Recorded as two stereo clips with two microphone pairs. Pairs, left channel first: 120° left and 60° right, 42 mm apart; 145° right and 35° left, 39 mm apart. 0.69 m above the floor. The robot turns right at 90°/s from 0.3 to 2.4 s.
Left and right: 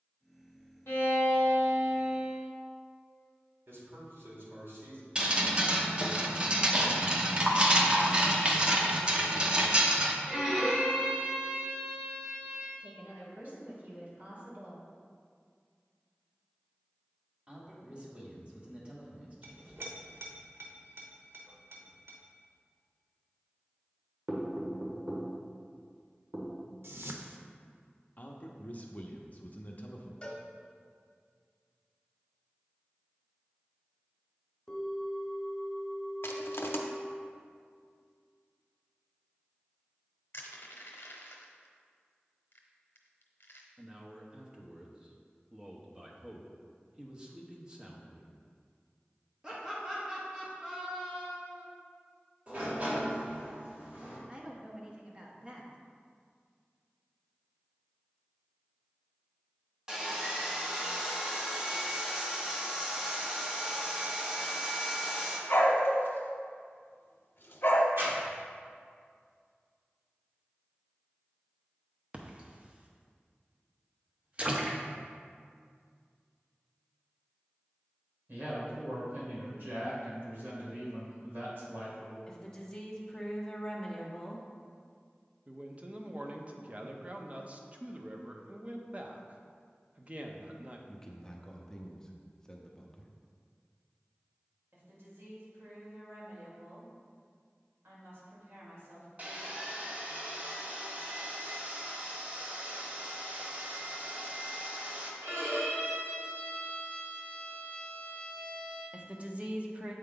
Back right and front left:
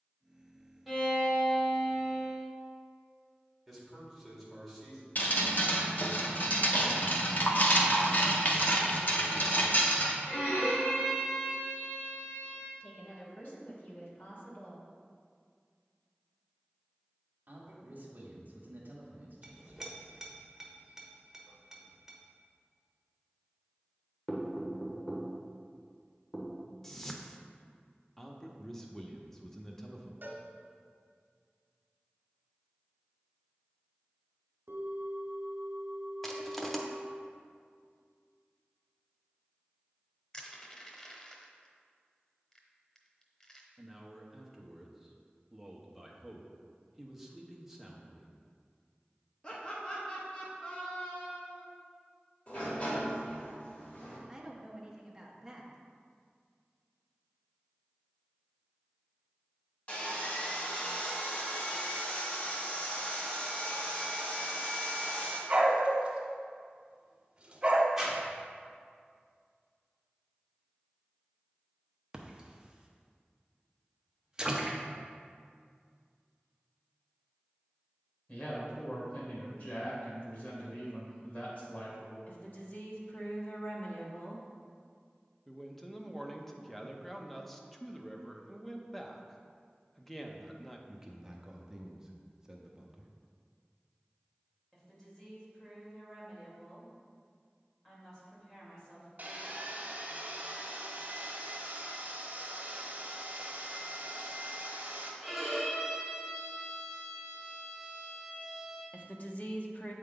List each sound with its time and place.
0.9 s a violin: 125° left, 2 m; by 2.5 s 95° right, 2 m
3.7 s a man speaking: 60° right, 2 m
5.2 s dripping: 120° right, 0.8 m
10.3 s a violin: 130° right, 2.0 m
12.8 s a woman speaking: 105° right, 2 m
17.5 s a man speaking: 5° left, 1.5 m
19.4 s a clink: 45° right, 1.1 m
24.3 s knocking: 80° right, 1.4 m
26.8 s a whoosh: 65° right, 0.5 m
28.2 s a man speaking: 140° left, 0.8 m
30.2 s a cowbell: 65° left, 1.0 m
34.7 s a bell: 45° left, 1.2 m
36.2 s crushing: 135° left, 0.7 m
40.3 s crushing: 145° left, 1.0 m
43.8 s a man speaking: 40° right, 0.8 m
49.4 s laughter: 110° right, 1.2 m
52.5 s a sliding door: 105° right, 1.4 m
54.3 s a woman speaking: 25° right, 0.9 m
59.9 s sawing: 125° right, 1.4 m
65.5 s a dog barking: 95° left, 0.8 m
68.0 s a zipper: 45° right, 1.6 m
72.1 s a splash: 20° right, 0.7 m
78.3 s a man speaking: 95° right, 2.5 m
82.3 s a woman speaking: 170° right, 1.2 m
85.5 s a man speaking: 70° right, 0.6 m
90.9 s a man speaking: 85° left, 0.7 m
94.7 s a woman speaking: 75° right, 2.5 m
99.2 s sawing: 5° right, 0.9 m
105.2 s a violin: 60° right, 2.5 m
108.9 s a woman speaking: 110° right, 0.8 m